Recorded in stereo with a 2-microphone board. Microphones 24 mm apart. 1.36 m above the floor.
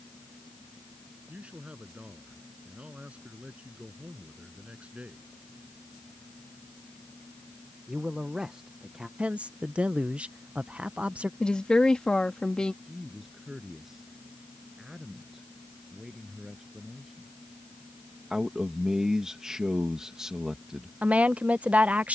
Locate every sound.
1.3 s a man speaking: 55° right (ahead or behind)
7.9 s a man speaking: 25° right (ahead or behind)
9.2 s a man speaking: 65° right (ahead or behind)
11.4 s a woman speaking: 40° left (ahead or behind)
12.8 s a man speaking: 10° right (ahead or behind)
18.3 s a man speaking: 25° right (ahead or behind)
21.0 s a woman speaking: 70° right (ahead or behind)